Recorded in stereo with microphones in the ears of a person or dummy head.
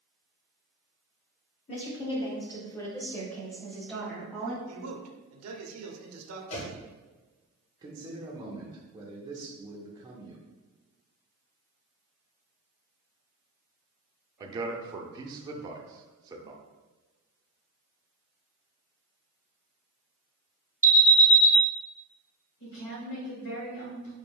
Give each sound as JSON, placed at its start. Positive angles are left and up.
{"t": 1.7, "sound": "a woman speaking", "side_deg": 40, "distance_m": 0.8}
{"t": 4.7, "sound": "a man speaking", "side_deg": -90, "distance_m": 0.9}
{"t": 6.5, "sound": "a door slam", "side_deg": 35, "distance_m": 1.4}
{"t": 7.8, "sound": "a man speaking", "side_deg": -25, "distance_m": 0.7}
{"t": 14.4, "sound": "a man speaking", "side_deg": -25, "distance_m": 0.6}
{"t": 20.8, "sound": "an alarm", "side_deg": -15, "distance_m": 1.0}
{"t": 22.6, "sound": "a woman speaking", "side_deg": 60, "distance_m": 2.0}